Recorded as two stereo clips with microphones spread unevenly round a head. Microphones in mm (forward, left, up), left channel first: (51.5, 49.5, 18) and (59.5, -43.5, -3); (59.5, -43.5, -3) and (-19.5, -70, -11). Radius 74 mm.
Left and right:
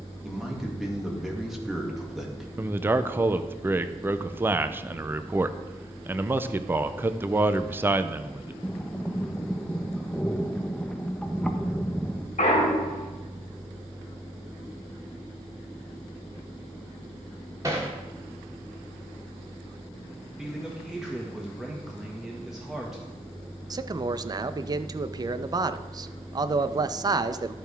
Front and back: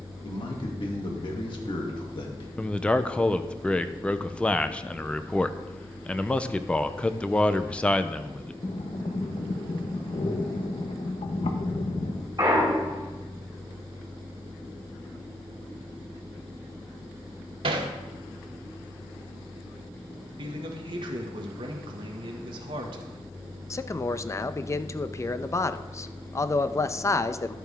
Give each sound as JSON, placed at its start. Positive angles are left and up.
{"t": 0.2, "sound": "a man speaking", "azimuth_deg": 0, "distance_m": 2.0}
{"t": 2.6, "sound": "a man speaking", "azimuth_deg": -60, "distance_m": 0.5}
{"t": 8.6, "sound": "breathing", "azimuth_deg": 10, "distance_m": 1.0}
{"t": 12.4, "sound": "a clunk", "azimuth_deg": 130, "distance_m": 1.5}
{"t": 17.6, "sound": "hammering", "azimuth_deg": -160, "distance_m": 1.1}
{"t": 20.4, "sound": "a man speaking", "azimuth_deg": -165, "distance_m": 1.4}
{"t": 23.7, "sound": "a man speaking", "azimuth_deg": -35, "distance_m": 0.6}